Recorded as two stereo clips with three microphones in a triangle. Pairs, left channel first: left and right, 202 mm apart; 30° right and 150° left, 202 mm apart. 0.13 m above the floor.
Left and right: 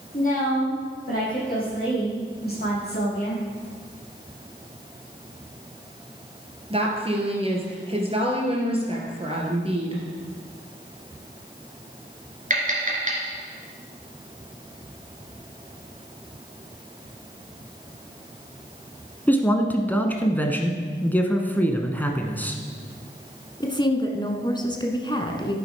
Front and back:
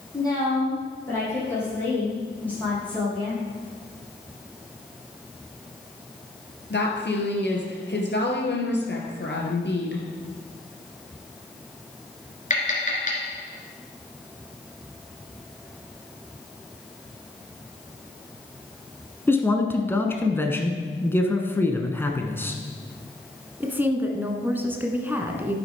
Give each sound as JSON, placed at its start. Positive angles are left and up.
{"t": 0.1, "sound": "a woman speaking", "azimuth_deg": 40, "distance_m": 5.5}
{"t": 6.7, "sound": "a woman speaking", "azimuth_deg": -30, "distance_m": 2.5}
{"t": 12.5, "sound": "tapping", "azimuth_deg": -60, "distance_m": 2.5}
{"t": 19.3, "sound": "a man speaking", "azimuth_deg": 25, "distance_m": 1.1}
{"t": 23.6, "sound": "a woman speaking", "azimuth_deg": 85, "distance_m": 1.2}